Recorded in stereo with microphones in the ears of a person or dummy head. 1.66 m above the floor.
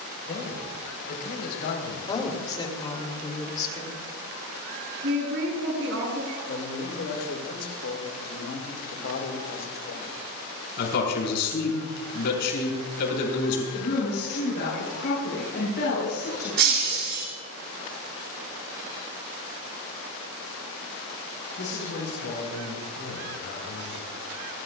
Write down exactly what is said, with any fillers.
Oh, the king has gone to vote, said Polly in a whisper. He agreed with the offer. But he realized the principle that the monkey took the bottle as his wife. I thought she was asleep, but she evidently was. The room was strewn about with crockery and bells, such a picture. This is what it's called.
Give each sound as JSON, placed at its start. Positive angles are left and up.
{"t": 0.2, "sound": "a man speaking", "side_deg": 55, "distance_m": 5.0}
{"t": 2.1, "sound": "a woman speaking", "side_deg": 25, "distance_m": 3.5}
{"t": 5.0, "sound": "a woman speaking", "side_deg": -70, "distance_m": 8.5}
{"t": 6.5, "sound": "a man speaking", "side_deg": 70, "distance_m": 3.0}
{"t": 10.8, "sound": "a man speaking", "side_deg": 55, "distance_m": 5.5}
{"t": 13.7, "sound": "a woman speaking", "side_deg": 60, "distance_m": 7.0}
{"t": 16.6, "sound": "breaking glass", "side_deg": -60, "distance_m": 4.0}
{"t": 21.6, "sound": "a man speaking", "side_deg": 65, "distance_m": 5.0}